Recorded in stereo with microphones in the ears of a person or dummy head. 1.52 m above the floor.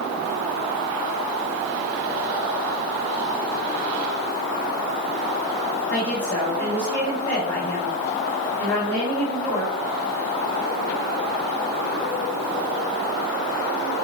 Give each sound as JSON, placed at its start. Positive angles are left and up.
{"t": 5.9, "sound": "a woman speaking", "side_deg": 30, "distance_m": 2.5}